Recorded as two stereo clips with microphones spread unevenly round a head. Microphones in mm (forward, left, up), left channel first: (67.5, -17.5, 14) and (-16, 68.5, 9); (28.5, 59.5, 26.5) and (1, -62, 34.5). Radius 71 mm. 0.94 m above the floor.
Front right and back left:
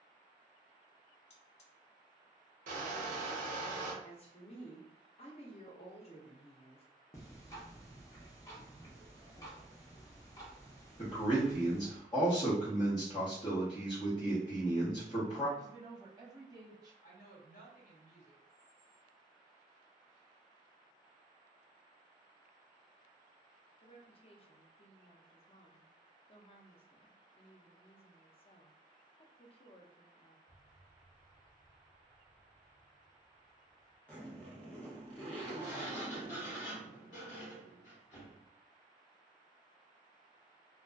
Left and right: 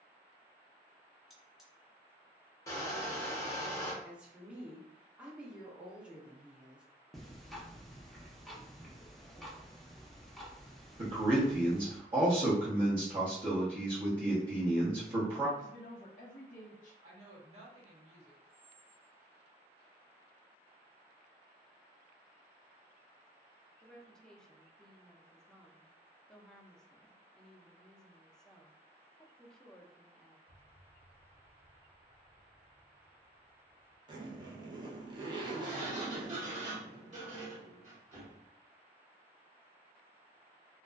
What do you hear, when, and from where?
1.3 s cutlery clinking: 15° right, 0.8 m
2.7 s crushing: 140° left, 0.9 m
4.0 s a woman speaking: 20° right, 0.7 m
7.1 s ticking: 5° right, 0.7 m
11.0 s a man speaking: 90° right, 1.0 m
15.6 s a woman speaking: 80° left, 0.6 m
17.0 s a woman speaking: 70° right, 1.2 m
18.5 s a squeak: 130° right, 1.6 m
23.8 s a woman speaking: 5° right, 0.5 m
30.5 s an explosion: 100° right, 1.1 m
34.1 s a zipper: 120° right, 0.7 m
35.6 s a sliding door: 75° right, 1.0 m